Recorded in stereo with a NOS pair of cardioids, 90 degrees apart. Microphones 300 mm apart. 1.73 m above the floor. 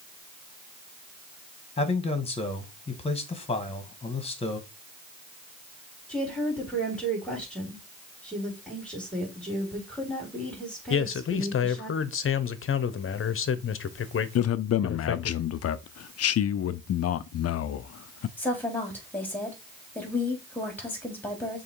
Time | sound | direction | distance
1.8 | a man speaking | 20° left | 2 m
6.1 | a woman speaking | 5° left | 4.5 m
10.9 | a man speaking | 45° left | 1.0 m
14.3 | a man speaking | 55° left | 0.6 m
18.4 | a woman speaking | 5° left | 3.5 m